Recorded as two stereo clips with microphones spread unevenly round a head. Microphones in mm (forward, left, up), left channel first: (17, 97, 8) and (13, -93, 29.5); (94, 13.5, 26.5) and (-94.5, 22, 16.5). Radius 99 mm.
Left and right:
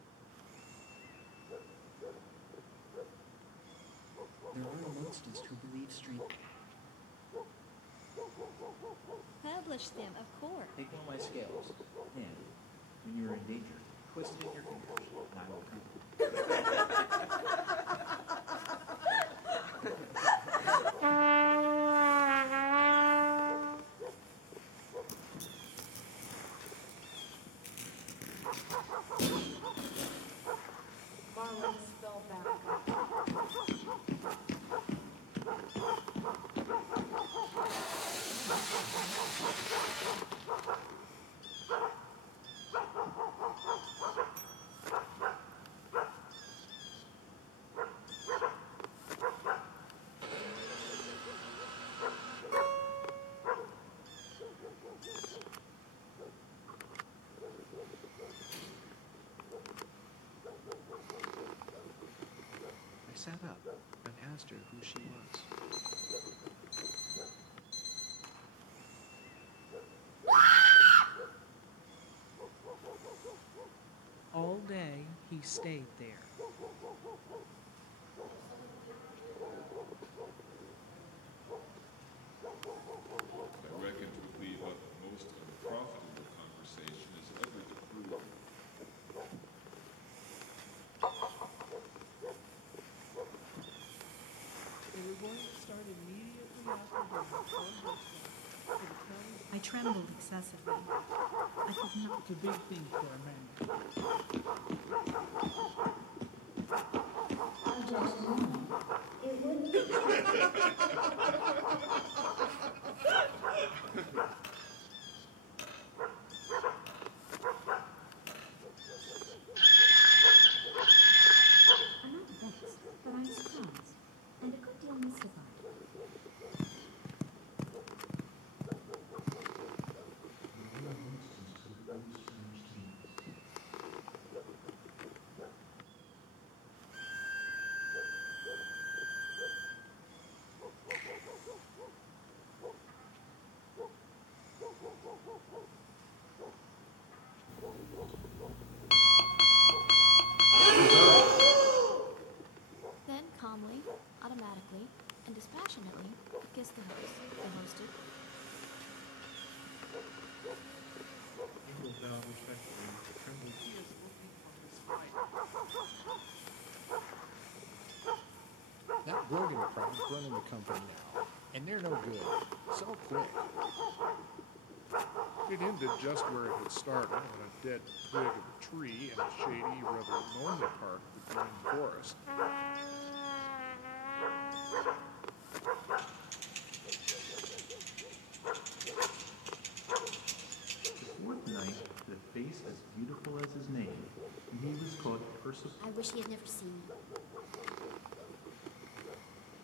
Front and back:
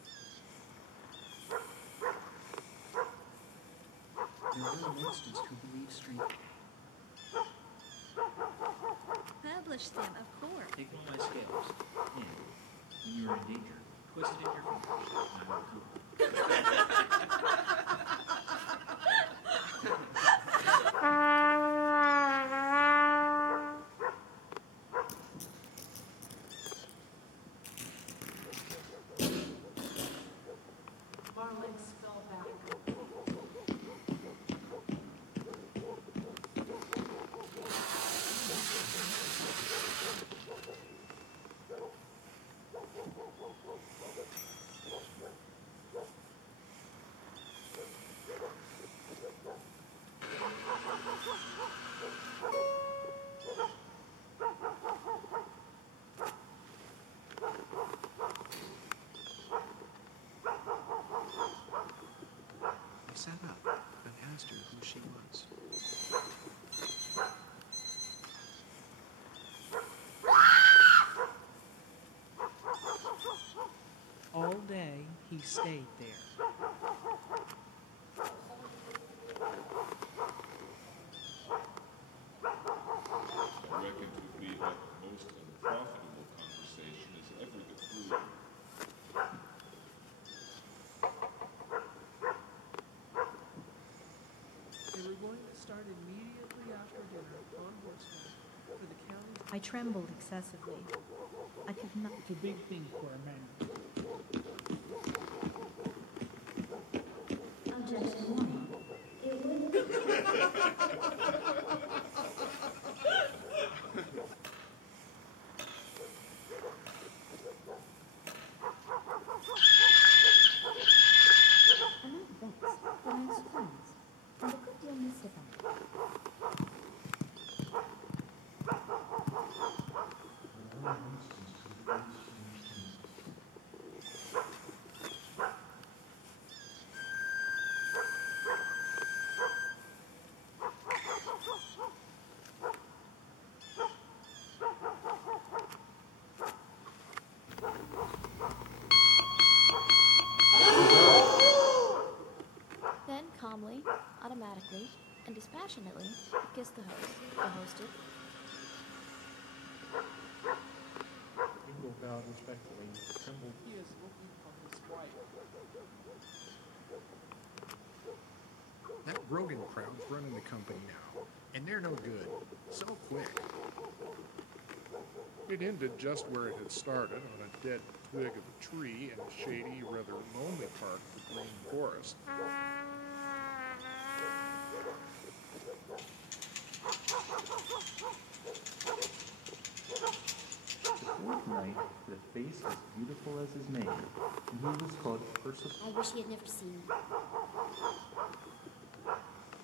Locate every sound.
4.5 s a man speaking: 40° right, 2 m
6.3 s tapping: 125° left, 6 m
9.4 s a woman speaking: 145° left, 1.0 m
10.8 s a man speaking: 165° left, 3 m
16.2 s laughter: 165° left, 0.6 m
21.0 s a trumpet: 75° right, 1.0 m
25.1 s tearing paper: 50° left, 9 m
31.3 s a woman speaking: 5° left, 7 m
32.9 s footsteps: 75° left, 2 m; by 37.1 s 20° left, 3 m
37.4 s tape being pulled: straight behind, 0.9 m
44.4 s a bell: 30° right, 2 m
50.2 s a blender: 25° right, 5 m
52.5 s a guitar: 40° right, 3.5 m
58.5 s a microwave: 145° left, 10 m
63.1 s a man speaking: 175° right, 0.9 m
65.7 s an alarm clock: 100° left, 6.5 m
68.2 s crushing: 150° left, 8 m
70.3 s a scream: 135° right, 0.7 m
74.3 s a woman speaking: 50° left, 0.8 m
78.3 s a microwave: 90° left, 8 m
83.6 s a man speaking: 130° left, 3 m
91.0 s tapping: 20° left, 0.9 m
94.9 s a woman speaking: 145° left, 1.4 m
99.5 s a woman speaking: 90° right, 1.4 m
102.2 s a man speaking: 130° left, 1.6 m
103.6 s footsteps: 170° left, 3 m; by 108.5 s 110° right, 2.5 m
107.7 s a woman speaking: 25° left, 8 m
109.7 s laughter: 50° right, 0.5 m
114.4 s a clunk: 100° left, 9 m
119.6 s a scream: 15° right, 2.5 m
122.0 s a woman speaking: 75° right, 1.4 m
126.5 s tapping: 5° left, 1.0 m
130.5 s a man speaking: 85° left, 7 m
136.9 s a violin: 15° right, 1.0 m
140.9 s a finger snap: 135° left, 9.5 m
147.5 s an alarm clock: 30° left, 1.7 m
150.5 s breathing: 70° right, 1.9 m
153.1 s a woman speaking: 85° left, 0.9 m
156.9 s a blender: 15° left, 7.5 m
161.7 s a man speaking: 70° left, 2.5 m
163.7 s a woman speaking: 110° left, 2 m
169.1 s a man speaking: 30° right, 0.9 m
175.5 s a man speaking: 135° left, 0.7 m
182.3 s a trumpet: 35° left, 0.6 m
186.0 s typing on a keyboard: 35° right, 5.5 m
191.0 s a man speaking: 100° left, 2 m
195.8 s a woman speaking: 60° left, 1.2 m